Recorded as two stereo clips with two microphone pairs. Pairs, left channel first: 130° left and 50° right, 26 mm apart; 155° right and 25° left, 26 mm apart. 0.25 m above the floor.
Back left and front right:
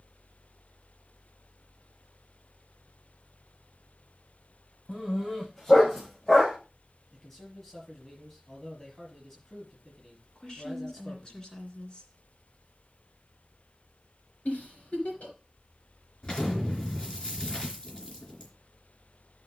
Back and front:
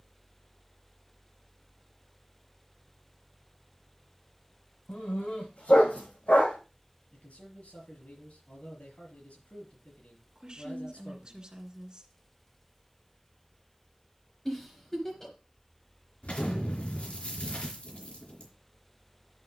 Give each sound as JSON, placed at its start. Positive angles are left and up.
{"t": 4.9, "sound": "a dog barking", "azimuth_deg": -155, "distance_m": 7.0}
{"t": 7.1, "sound": "a man speaking", "azimuth_deg": -155, "distance_m": 6.0}
{"t": 10.3, "sound": "a woman speaking", "azimuth_deg": 75, "distance_m": 2.5}
{"t": 14.4, "sound": "a giggle", "azimuth_deg": 130, "distance_m": 3.0}
{"t": 16.2, "sound": "an explosion", "azimuth_deg": -170, "distance_m": 3.0}